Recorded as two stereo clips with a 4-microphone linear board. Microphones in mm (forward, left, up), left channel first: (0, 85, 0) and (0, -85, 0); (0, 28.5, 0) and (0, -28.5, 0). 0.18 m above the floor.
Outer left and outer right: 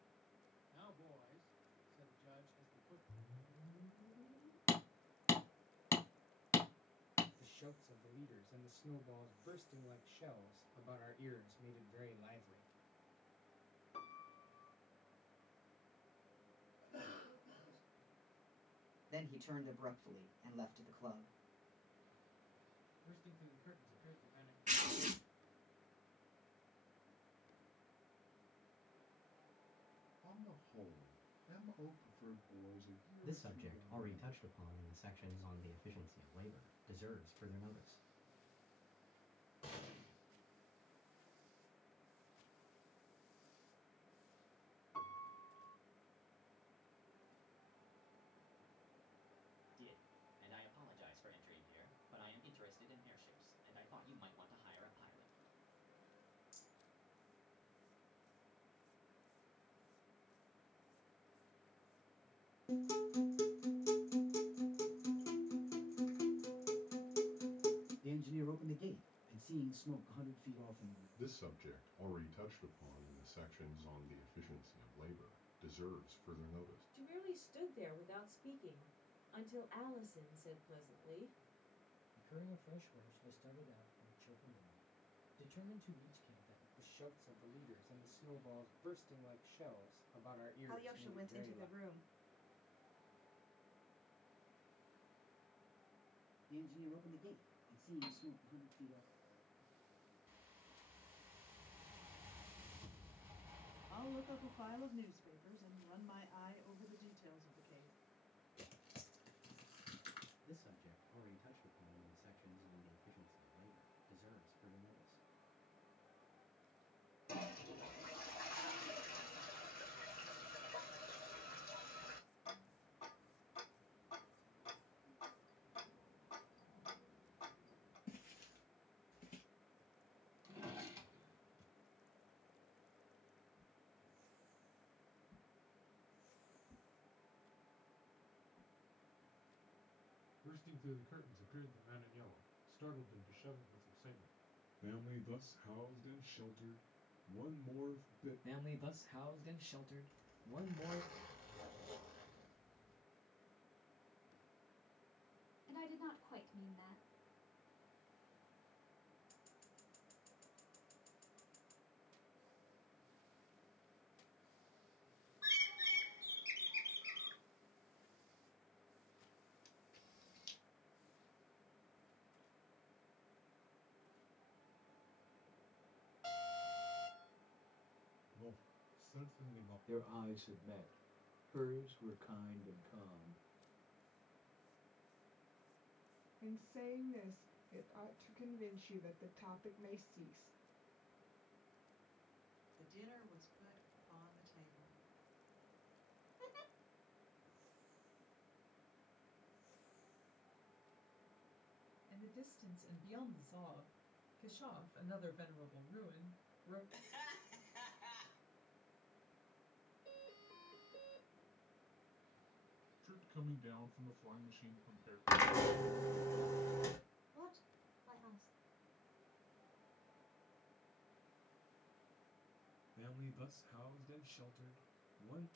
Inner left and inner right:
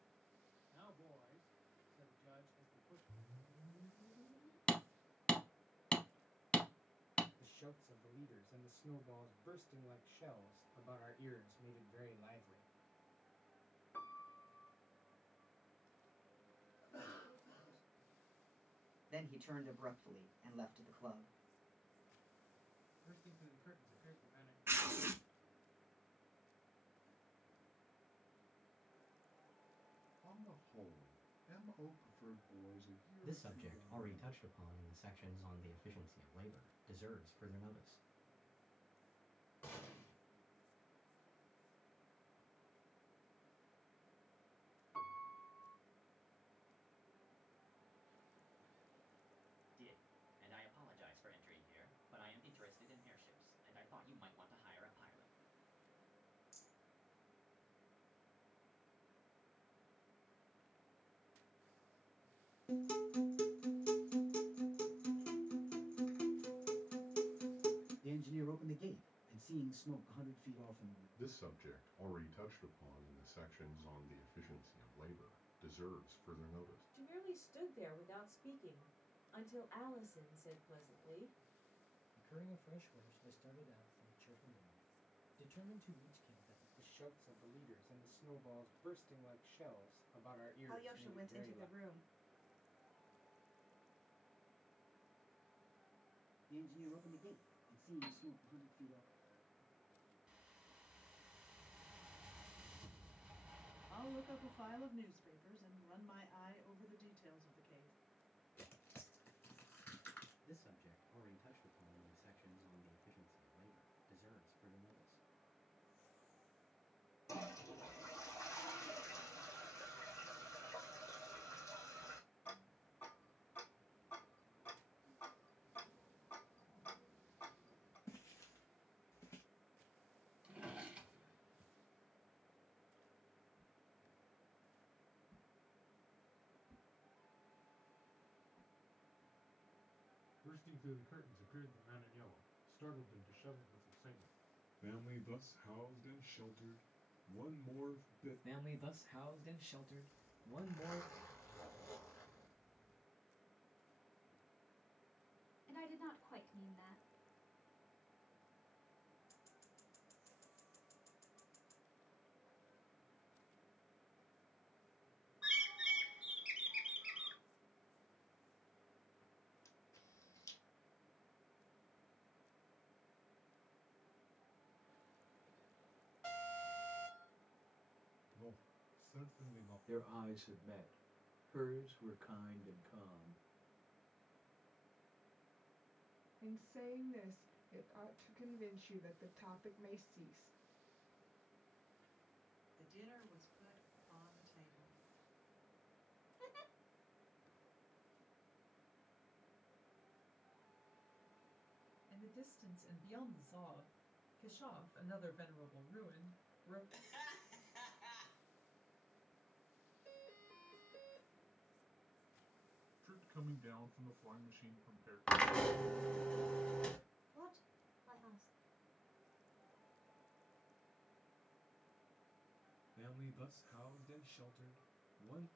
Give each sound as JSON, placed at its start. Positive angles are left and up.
{"t": 0.7, "sound": "a man speaking", "side_deg": 0, "distance_m": 1.6}
{"t": 3.1, "sound": "a whoosh", "side_deg": 20, "distance_m": 0.7}
{"t": 4.7, "sound": "hammering", "side_deg": 20, "distance_m": 0.6}
{"t": 7.4, "sound": "a man speaking", "side_deg": 40, "distance_m": 2.0}
{"t": 13.9, "sound": "a piano", "side_deg": 40, "distance_m": 0.6}
{"t": 16.8, "sound": "a cough", "side_deg": 55, "distance_m": 3.0}
{"t": 19.1, "sound": "a man speaking", "side_deg": -20, "distance_m": 1.1}
{"t": 23.0, "sound": "a man speaking", "side_deg": 40, "distance_m": 2.5}
{"t": 24.7, "sound": "tearing paper", "side_deg": -50, "distance_m": 0.6}
{"t": 30.2, "sound": "a man speaking", "side_deg": 35, "distance_m": 2.0}
{"t": 33.2, "sound": "a man speaking", "side_deg": 15, "distance_m": 1.6}
{"t": 39.6, "sound": "a gunshot", "side_deg": 35, "distance_m": 2.0}
{"t": 44.9, "sound": "a piano", "side_deg": 15, "distance_m": 1.4}
{"t": 49.8, "sound": "a man speaking", "side_deg": -30, "distance_m": 1.5}
{"t": 56.5, "sound": "a rattle", "side_deg": 60, "distance_m": 2.5}
{"t": 62.7, "sound": "a guitar", "side_deg": 20, "distance_m": 0.9}
{"t": 68.0, "sound": "a man speaking", "side_deg": 10, "distance_m": 1.4}
{"t": 71.2, "sound": "a man speaking", "side_deg": 35, "distance_m": 2.5}
{"t": 76.9, "sound": "a woman speaking", "side_deg": 60, "distance_m": 2.0}
{"t": 82.2, "sound": "a man speaking", "side_deg": 50, "distance_m": 2.5}
{"t": 86.8, "sound": "a man speaking", "side_deg": 20, "distance_m": 1.2}
{"t": 90.7, "sound": "a woman speaking", "side_deg": 0, "distance_m": 1.0}
{"t": 96.5, "sound": "a man speaking", "side_deg": 30, "distance_m": 2.5}
{"t": 98.0, "sound": "a piano", "side_deg": 30, "distance_m": 1.3}
{"t": 100.3, "sound": "a whoosh", "side_deg": -15, "distance_m": 0.9}
{"t": 103.9, "sound": "a woman speaking", "side_deg": 20, "distance_m": 1.1}
{"t": 108.6, "sound": "tearing paper", "side_deg": 40, "distance_m": 1.3}
{"t": 110.4, "sound": "a man speaking", "side_deg": 55, "distance_m": 2.5}
{"t": 117.3, "sound": "a toilet flushing", "side_deg": 75, "distance_m": 1.5}
{"t": 122.5, "sound": "ticking", "side_deg": 40, "distance_m": 2.0}
{"t": 128.1, "sound": "footsteps", "side_deg": 65, "distance_m": 0.8}
{"t": 130.4, "sound": "a drawer", "side_deg": -20, "distance_m": 1.0}
{"t": 133.6, "sound": "a whoosh", "side_deg": -5, "distance_m": 1.9}
{"t": 140.4, "sound": "a man speaking", "side_deg": 25, "distance_m": 1.8}
{"t": 144.8, "sound": "a man speaking", "side_deg": 50, "distance_m": 2.5}
{"t": 148.4, "sound": "a man speaking", "side_deg": 0, "distance_m": 1.6}
{"t": 150.1, "sound": "a zipper", "side_deg": 60, "distance_m": 2.5}
{"t": 155.7, "sound": "a woman speaking", "side_deg": 25, "distance_m": 1.2}
{"t": 159.3, "sound": "scissors", "side_deg": 70, "distance_m": 2.5}
{"t": 165.4, "sound": "a bird", "side_deg": -20, "distance_m": 0.6}
{"t": 169.7, "sound": "a camera shutter", "side_deg": 80, "distance_m": 0.8}
{"t": 176.2, "sound": "an alarm", "side_deg": 25, "distance_m": 2.5}
{"t": 178.3, "sound": "a man speaking", "side_deg": 40, "distance_m": 1.9}
{"t": 179.9, "sound": "a man speaking", "side_deg": -10, "distance_m": 1.2}
{"t": 186.4, "sound": "a woman speaking", "side_deg": -10, "distance_m": 1.1}
{"t": 192.8, "sound": "a woman speaking", "side_deg": -5, "distance_m": 1.8}
{"t": 196.4, "sound": "a giggle", "side_deg": 25, "distance_m": 1.9}
{"t": 202.1, "sound": "a woman speaking", "side_deg": 35, "distance_m": 1.8}
{"t": 206.9, "sound": "laughter", "side_deg": 10, "distance_m": 1.0}
{"t": 210.1, "sound": "a doorbell", "side_deg": 20, "distance_m": 1.8}
{"t": 213.0, "sound": "a man speaking", "side_deg": -40, "distance_m": 1.6}
{"t": 215.3, "sound": "a drill", "side_deg": 20, "distance_m": 0.6}
{"t": 217.3, "sound": "a woman speaking", "side_deg": -10, "distance_m": 1.1}
{"t": 223.0, "sound": "a man speaking", "side_deg": 20, "distance_m": 1.8}